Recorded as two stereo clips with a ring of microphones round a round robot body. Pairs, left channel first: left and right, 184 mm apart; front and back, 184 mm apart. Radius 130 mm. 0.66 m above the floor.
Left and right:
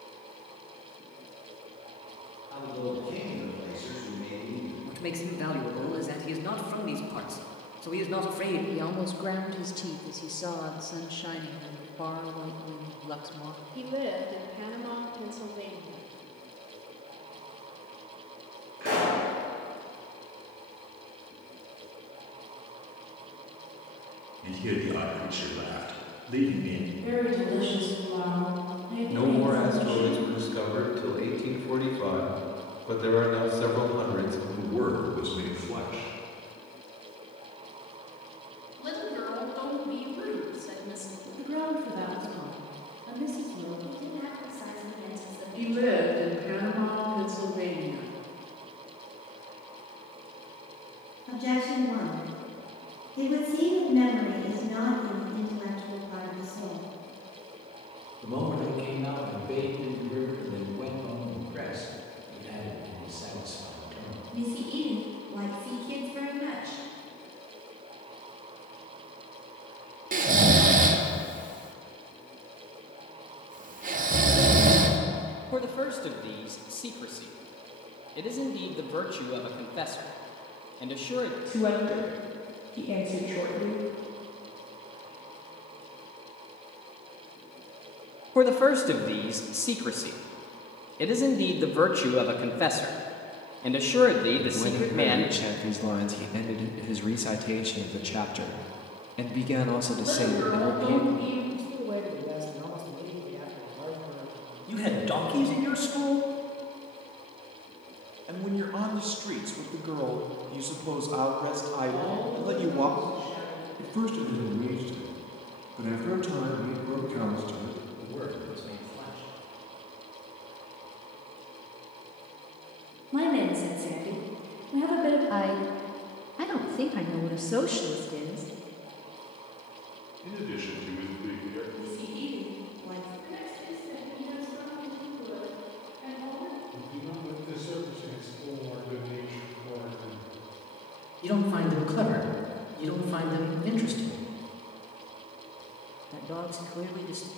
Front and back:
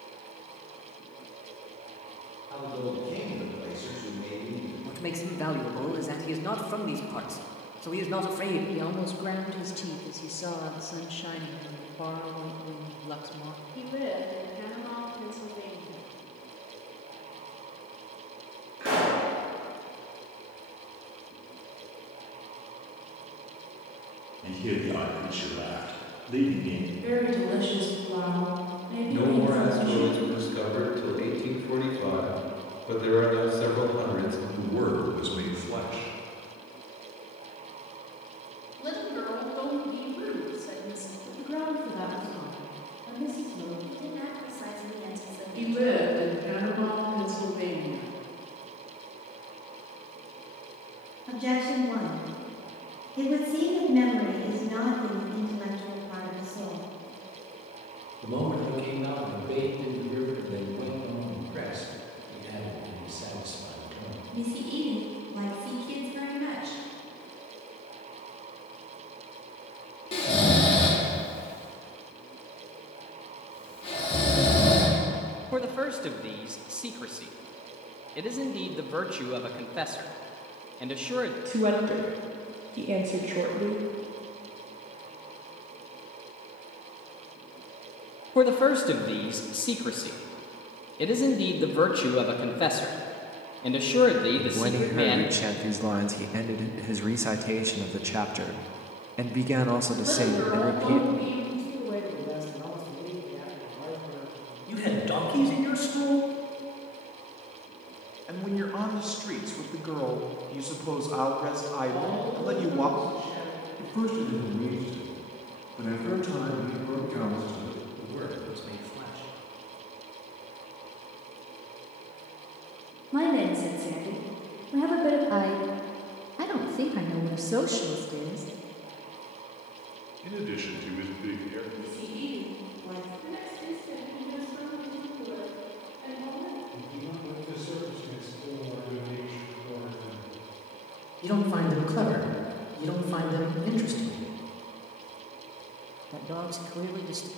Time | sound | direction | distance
2.5 | a man speaking | 115° left | 2.0 m
4.8 | a man speaking | 75° left | 1.0 m
8.7 | a woman speaking | 35° left | 0.6 m
13.8 | a woman speaking | 40° right | 0.7 m
18.8 | a pop | 150° right | 3 m
24.4 | a man speaking | 120° right | 1.0 m
27.0 | a woman speaking | 155° left | 3 m
29.1 | a man speaking | 35° left | 2.5 m
34.6 | a man speaking | 170° right | 1.1 m
38.8 | a woman speaking | 70° left | 2.5 m
41.2 | a woman speaking | 80° right | 1.1 m
43.9 | a woman speaking | 155° left | 2 m
45.6 | a woman speaking | 160° right | 1.7 m
51.3 | a woman speaking | 95° left | 1.9 m
58.2 | a man speaking | straight behind | 1.6 m
64.3 | a woman speaking | 165° right | 1.8 m
70.1 | snoring | 60° right | 0.5 m
75.5 | a man speaking | 100° left | 0.6 m
81.5 | a woman speaking | 150° left | 0.6 m
88.3 | a man speaking | 30° left | 0.5 m
94.4 | a man speaking | 115° left | 0.5 m
100.0 | a woman speaking | 110° left | 1.3 m
101.5 | a man speaking | 55° right | 0.9 m
104.7 | a man speaking | 30° left | 1.6 m
108.3 | a man speaking | 100° right | 0.5 m
111.9 | a woman speaking | 160° left | 3 m
113.8 | a man speaking | 65° right | 1.2 m
118.0 | a man speaking | 165° left | 1.3 m
123.1 | a woman speaking | 120° right | 0.9 m
125.3 | a woman speaking | 165° left | 0.6 m
130.2 | a man speaking | 170° left | 1.0 m
131.7 | a woman speaking | 125° right | 1.2 m
133.2 | a woman speaking | 170° left | 1.6 m
136.7 | a man speaking | 55° left | 2.5 m
141.2 | a man speaking | 70° left | 1.9 m
146.1 | a man speaking | 150° left | 0.5 m